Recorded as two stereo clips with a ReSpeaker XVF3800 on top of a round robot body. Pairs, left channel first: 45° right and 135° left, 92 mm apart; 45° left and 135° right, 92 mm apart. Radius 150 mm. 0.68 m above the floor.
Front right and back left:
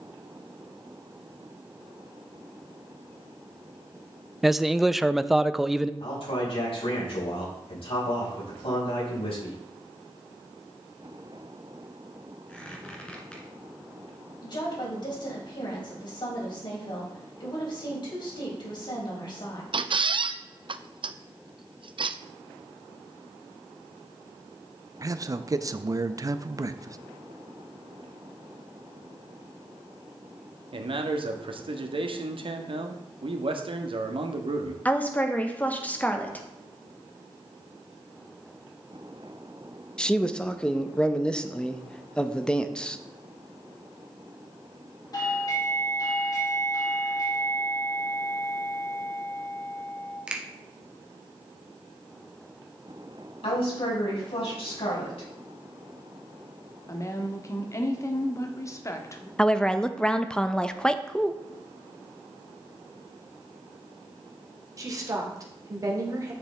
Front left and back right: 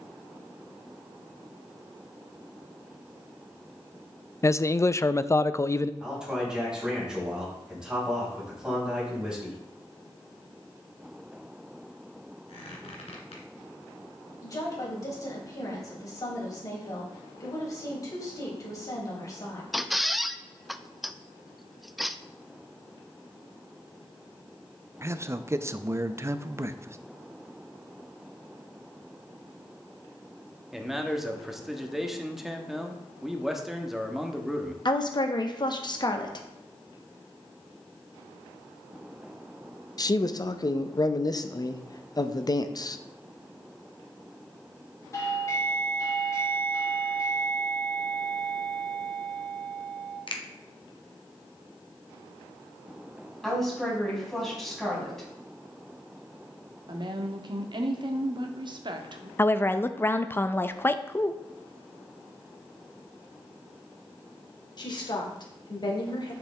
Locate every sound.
4.4 s a man speaking: 50° left, 0.6 m
6.0 s a man speaking: 55° right, 5.5 m
12.5 s a squeak: 35° left, 2.5 m
14.4 s a woman speaking: 5° right, 4 m
19.7 s a squeak: 135° left, 0.7 m
25.0 s a man speaking: 175° left, 0.8 m
30.7 s a man speaking: 140° left, 1.4 m
34.9 s a woman speaking: 25° left, 1.7 m
40.0 s a man speaking: 30° left, 1.0 m
45.1 s a doorbell: 5° right, 3.5 m
50.3 s a finger snap: 55° left, 1.6 m
53.4 s a woman speaking: 40° right, 5.5 m
56.9 s a woman speaking: 100° right, 1.5 m
59.4 s a woman speaking: 25° left, 0.8 m
64.8 s a woman speaking: 85° left, 2.5 m